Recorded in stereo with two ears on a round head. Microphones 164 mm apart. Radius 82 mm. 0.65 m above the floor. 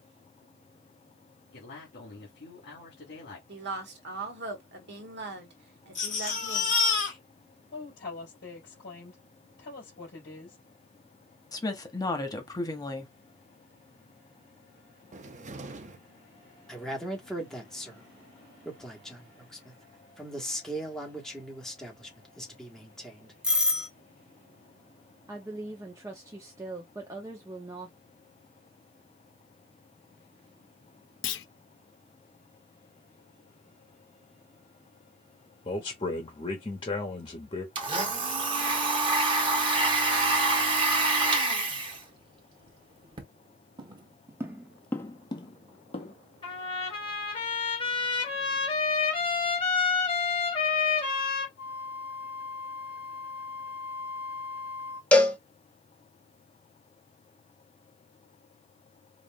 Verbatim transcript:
It lacked only a few hours to daylight. He lost all hope of being loved as he loved me. Oh, tell us, they exclaimed. Tell us what it is. Smith nodded approvingly. I rather inferred that, sir, replied John Rokesmith, from the scale on which your new establishment is to be maintained. I believe and trust you still, but others will not. Bolt spread raking talons and bare...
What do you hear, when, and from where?
1.5 s a man speaking: 60° left (ahead or behind), 2 m
3.5 s a woman speaking: 60° right (ahead or behind), 1.7 m
6.0 s a baby crying: 40° left (ahead or behind), 3.5 m
7.7 s a woman speaking: 65° left (ahead or behind), 3.5 m
11.5 s a woman speaking: 20° left (ahead or behind), 1.1 m
15.1 s a cupboard door: 40° right (ahead or behind), 0.6 m
16.7 s a man speaking: 5° left (ahead or behind), 1.5 m
23.4 s a doorbell: 5° right (ahead or behind), 1.3 m
25.3 s a woman speaking: 15° right (ahead or behind), 0.8 m
31.2 s a clunk: 65° left (ahead or behind), 0.5 m
35.6 s a man speaking: 25° left (ahead or behind), 1.1 m
37.8 s a blender: 25° right (ahead or behind), 1.1 m
43.8 s footsteps: 25° right (ahead or behind), 1.0 m; by 46.1 s 35° left (ahead or behind), 1.3 m
46.4 s a trumpet: 30° left (ahead or behind), 2.5 m
51.6 s a flute: 55° left (ahead or behind), 2 m
55.1 s a cowbell: 5° left (ahead or behind), 0.9 m